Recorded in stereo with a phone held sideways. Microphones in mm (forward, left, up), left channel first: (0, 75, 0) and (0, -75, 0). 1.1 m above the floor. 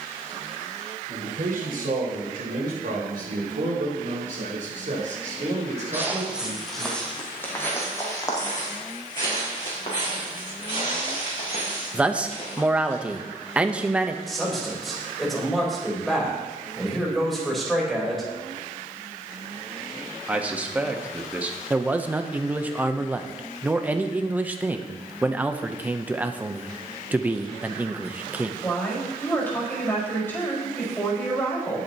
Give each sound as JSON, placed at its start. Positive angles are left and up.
{"t": 1.1, "sound": "a man speaking", "side_deg": -80, "distance_m": 7.0}
{"t": 5.9, "sound": "footsteps", "side_deg": -15, "distance_m": 3.0}
{"t": 11.9, "sound": "a man speaking", "side_deg": -10, "distance_m": 1.0}
{"t": 14.3, "sound": "a man speaking", "side_deg": 0, "distance_m": 4.5}
{"t": 20.3, "sound": "a man speaking", "side_deg": -10, "distance_m": 1.5}
{"t": 21.7, "sound": "a man speaking", "side_deg": -10, "distance_m": 0.8}
{"t": 28.6, "sound": "a woman speaking", "side_deg": 15, "distance_m": 5.5}